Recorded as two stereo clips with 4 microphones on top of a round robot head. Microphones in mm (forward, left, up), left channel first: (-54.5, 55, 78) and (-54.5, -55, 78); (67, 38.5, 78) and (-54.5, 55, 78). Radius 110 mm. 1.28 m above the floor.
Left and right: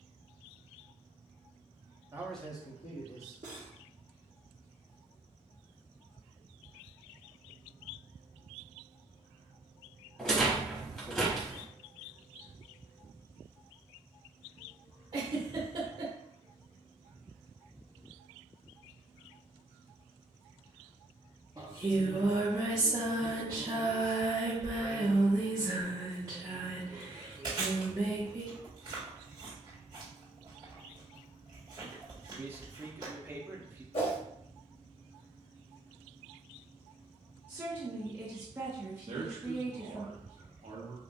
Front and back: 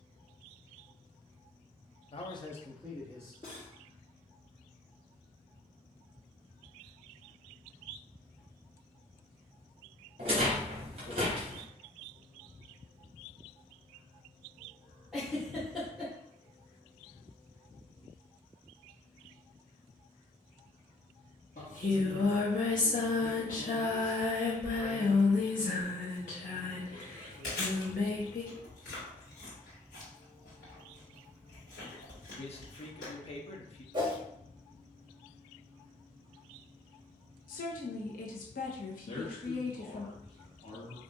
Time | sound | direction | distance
2.1 | a man speaking | 30° right | 0.8 m
3.4 | cutlery clinking | 50° right | 0.9 m
10.2 | a rattle | 170° left | 0.9 m
15.1 | a giggle | 100° right | 0.6 m
21.6 | singing | 20° right | 0.8 m
27.4 | chewing | 25° right | 1.8 m
32.3 | a man speaking | 25° right | 0.8 m
33.9 | a whoosh | 120° left | 1.2 m
37.5 | a woman speaking | 10° right | 0.9 m
39.1 | a man speaking | 60° right | 1.2 m